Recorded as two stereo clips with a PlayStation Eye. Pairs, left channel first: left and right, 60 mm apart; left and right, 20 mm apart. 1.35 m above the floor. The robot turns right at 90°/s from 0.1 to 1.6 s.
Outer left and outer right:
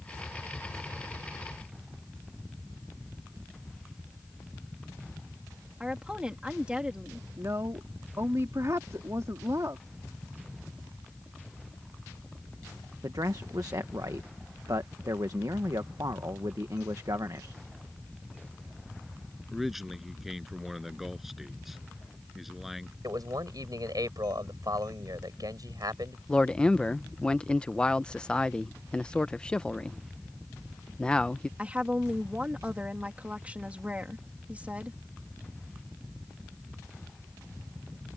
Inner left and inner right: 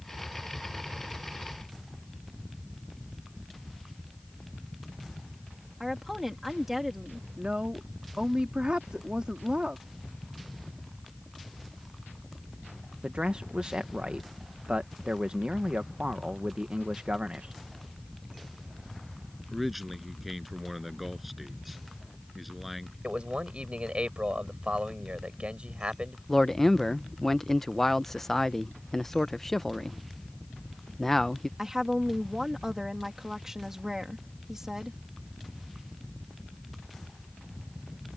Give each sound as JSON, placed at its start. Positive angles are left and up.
{"t": 5.8, "sound": "a woman speaking", "side_deg": -15}
{"t": 7.4, "sound": "a woman speaking", "side_deg": -55}
{"t": 13.0, "sound": "a man speaking", "side_deg": -75}
{"t": 19.5, "sound": "a man speaking", "side_deg": -5}
{"t": 23.0, "sound": "a man speaking", "side_deg": -80}
{"t": 26.3, "sound": "a man speaking", "side_deg": 15}
{"t": 31.6, "sound": "a woman speaking", "side_deg": -20}